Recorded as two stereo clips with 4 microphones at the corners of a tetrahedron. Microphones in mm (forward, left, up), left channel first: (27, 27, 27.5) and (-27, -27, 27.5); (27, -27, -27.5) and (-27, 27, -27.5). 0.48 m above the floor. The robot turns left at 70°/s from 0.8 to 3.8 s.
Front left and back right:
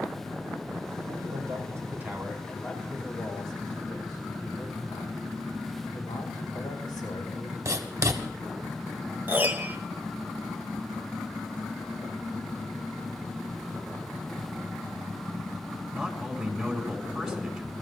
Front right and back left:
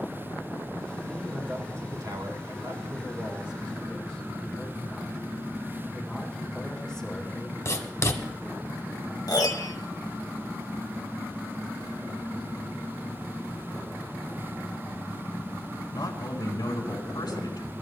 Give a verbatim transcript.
Turned up to the tower and leapt through the walls into the pit. He heard him knock. The knock fell on his sword and not only notable personage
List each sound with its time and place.
1.1 s a man speaking: 130° right, 4 m; by 7.5 s 35° left, 4 m
7.7 s writing: 90° right, 1.6 m
9.3 s a piano: 70° right, 1.2 m
15.9 s a man speaking: 50° right, 4 m